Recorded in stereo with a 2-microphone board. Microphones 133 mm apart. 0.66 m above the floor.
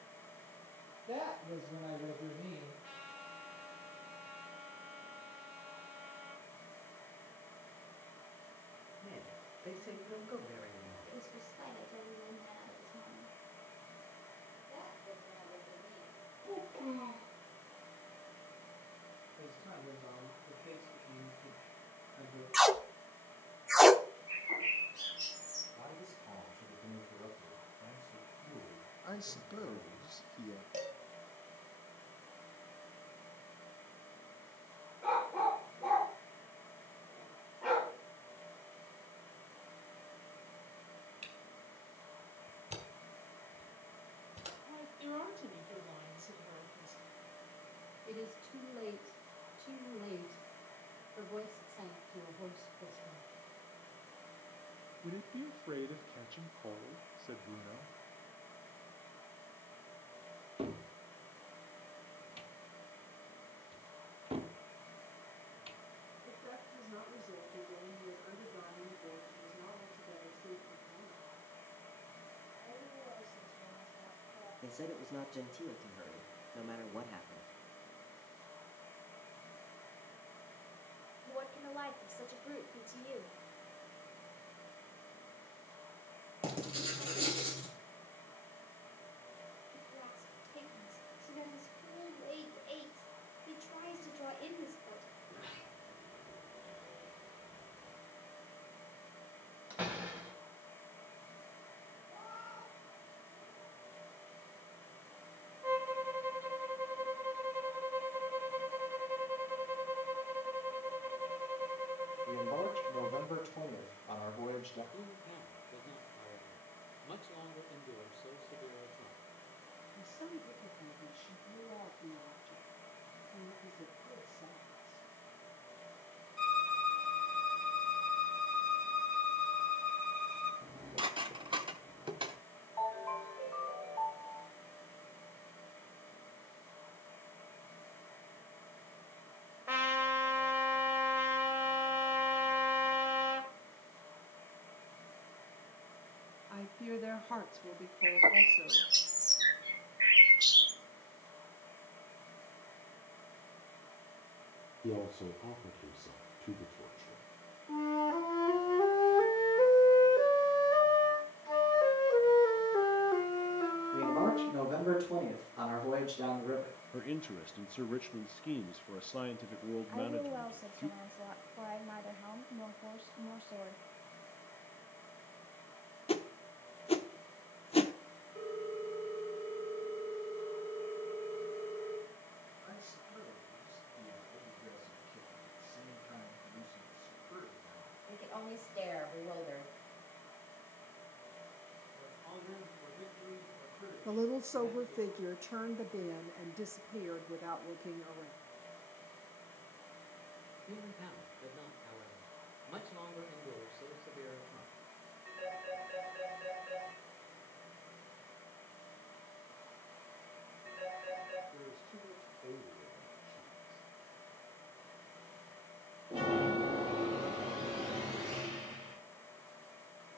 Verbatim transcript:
That was when I rubbed your knee. Man, they say you don't go there anymore. It was for spite. I told you you wouldn't find out this morning. That was when I rubbed your knee. Okay. As time went on, the case became pink and broken. Why does Tom should have been interrupted and so cruelly? I suppose he had... Why, there aren't any good lines, said Harold hastily. It is too late, too late. Her voice sank to a hoarse whisper. Would it be afraid of catching cold? Said Bruno. If Beth does not resort to a woman who has undergone an abortion as not altogether safe for Fiona. How do you realize these wounds have cleft? They said it was not genteel to hurry, no matter what happened. And what can the life of such a brute be to you? He grasps Tickens so that his whole leg aches. He tries to draw in his foot. We embarked November twentieth on our voyage down. Bruno Gallant could not, however, much longer endure so severe a trial. With some difficulty, she drew out the object, for it was of good size. I fear their hearts will be cold also. He also offered himself to the torture. We embarked November twentieth on our voyage down the river. Her interest in Sir Richmond's schemes for a scientific world I management... I will well, said Sir Lancelot, for I have neither helm, nor horse, nor sword. I suppose, he added, addressing Kate, at the same time producing a superb diamond. We can only stare, bewildered. There's honor or victory or courage. The little sober figure turned the bend and disappeared without looking around. Human Gallant could not, however, much longer endure so severe a trial. There is too much odor on our sheets.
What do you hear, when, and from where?
1.1 s a woman speaking: 45° right (ahead or behind), 2.5 m
2.8 s a trumpet: 5° right (ahead or behind), 4 m
9.0 s a man speaking: 15° right (ahead or behind), 3.5 m
11.0 s a woman speaking: 30° right (ahead or behind), 6 m
14.7 s a woman speaking: 40° right (ahead or behind), 8 m
16.4 s a child speaking: 45° right (ahead or behind), 5 m
19.4 s a man speaking: 20° right (ahead or behind), 9 m
22.5 s tape being pulled: centre (ahead or behind), 0.6 m
24.3 s a bird: 30° right (ahead or behind), 7.5 m
25.7 s a man speaking: 25° right (ahead or behind), 4 m
29.0 s a man speaking: 30° left (ahead or behind), 0.7 m
30.7 s dishes clattering: 80° right, 2 m
35.0 s a dog barking: 5° right (ahead or behind), 6 m
41.2 s a camera shutter: 60° right (ahead or behind), 2.5 m
44.7 s a woman speaking: 50° right (ahead or behind), 2.5 m
48.0 s a woman speaking: 10° right (ahead or behind), 2.5 m
55.0 s a man speaking: 35° right (ahead or behind), 0.9 m
60.6 s a cupboard door: 50° right (ahead or behind), 0.8 m
66.2 s a woman speaking: 35° right (ahead or behind), 6 m
72.6 s a woman speaking: 5° left (ahead or behind), 5.5 m
74.6 s a man speaking: centre (ahead or behind), 1.2 m
81.2 s a woman speaking: 15° left (ahead or behind), 1.9 m
86.4 s writing: 45° right (ahead or behind), 3 m
89.7 s a woman speaking: 55° left (ahead or behind), 2.5 m
95.2 s a sliding door: 10° right (ahead or behind), 7.5 m
99.7 s a door slam: 15° right (ahead or behind), 2.5 m
102.1 s a cat meowing: 25° right (ahead or behind), 9 m
105.6 s a violin: 15° right (ahead or behind), 0.6 m
112.3 s a man speaking: 60° left (ahead or behind), 4 m
114.9 s a man speaking: 55° left (ahead or behind), 1.6 m
120.0 s a woman speaking: 55° left (ahead or behind), 4 m
126.4 s a violin: 5° left (ahead or behind), 2.5 m
130.6 s dishes clattering: 40° right (ahead or behind), 0.9 m
132.8 s a ringtone: 20° left (ahead or behind), 4 m
139.7 s a trumpet: 20° right (ahead or behind), 2 m
146.5 s a woman speaking: 10° left (ahead or behind), 1.3 m
148.0 s a bird: 30° right (ahead or behind), 0.6 m
154.8 s a man speaking: 55° left (ahead or behind), 1.4 m
157.7 s a flute: 30° left (ahead or behind), 1.1 m
163.9 s a man speaking: 35° right (ahead or behind), 7.5 m
166.9 s a man speaking: 10° left (ahead or behind), 0.5 m
169.9 s a woman speaking: 15° right (ahead or behind), 1.1 m
176.1 s a whoosh: 50° left (ahead or behind), 0.9 m
178.3 s a ringtone: 30° left (ahead or behind), 3 m
182.6 s a man speaking: 15° right (ahead or behind), 6 m
188.1 s a woman speaking: 15° left (ahead or behind), 3.5 m
191.9 s a man speaking: 15° right (ahead or behind), 5.5 m
194.1 s a woman speaking: 20° right (ahead or behind), 0.9 m
200.7 s a man speaking: 15° right (ahead or behind), 3 m
205.2 s a phone ringing: 15° right (ahead or behind), 6 m
211.5 s a man speaking: 35° right (ahead or behind), 1.6 m
216.1 s a chime: 40° right (ahead or behind), 5.5 m